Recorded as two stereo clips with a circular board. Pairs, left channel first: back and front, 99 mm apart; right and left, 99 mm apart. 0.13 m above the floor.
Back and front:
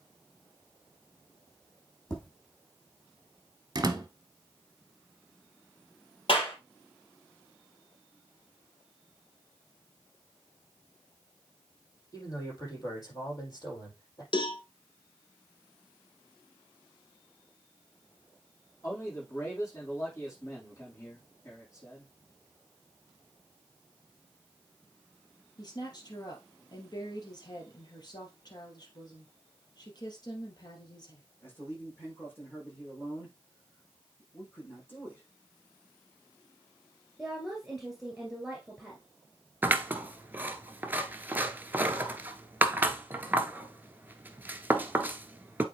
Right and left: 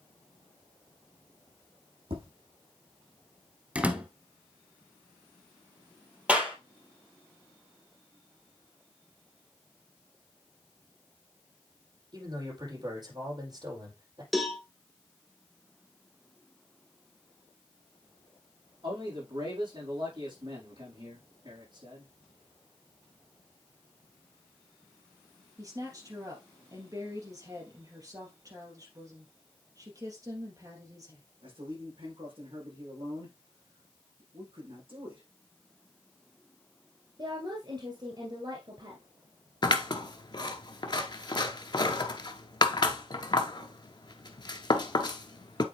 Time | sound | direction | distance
2.1 | tapping | 95° left | 4 m
3.8 | a door slam | 20° left | 1.0 m
6.3 | a clap | 165° left | 3.5 m
12.1 | a man speaking | 130° left | 5 m
14.3 | a cowbell | straight behind | 1.0 m
18.8 | a man speaking | 125° left | 5 m
25.6 | a woman speaking | 140° left | 2.5 m
31.4 | a man speaking | 110° left | 5.5 m
37.2 | a woman speaking | 85° left | 1.9 m
39.6 | scissors | 65° right | 0.8 m